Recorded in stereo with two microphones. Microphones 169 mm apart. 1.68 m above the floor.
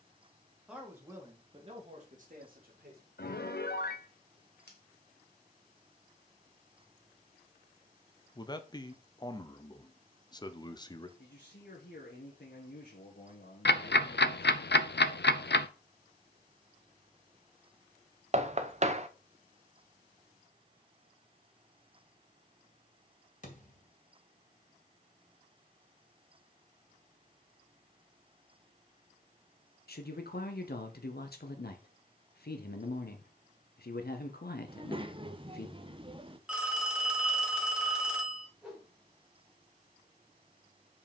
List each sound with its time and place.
0.7 s a man speaking: 5° right (ahead or behind), 2 m; by 3.1 s 70° right (ahead or behind), 2.5 m
3.2 s a piano: 70° left (ahead or behind), 0.9 m
4.7 s scissors: 70° left (ahead or behind), 2.0 m
8.3 s a man speaking: 25° left (ahead or behind), 0.8 m
11.2 s a man speaking: 80° left, 1.7 m
13.7 s ticking: 85° left, 0.5 m
18.3 s knocking: 40° right (ahead or behind), 0.7 m
23.4 s a thud: 50° left (ahead or behind), 2.5 m
29.9 s a man speaking: 70° left (ahead or behind), 0.8 m
34.7 s a child speaking: 30° right (ahead or behind), 0.8 m
36.5 s a phone ringing: 5° right (ahead or behind), 1.8 m
38.6 s a whoosh: 5° right (ahead or behind), 2.5 m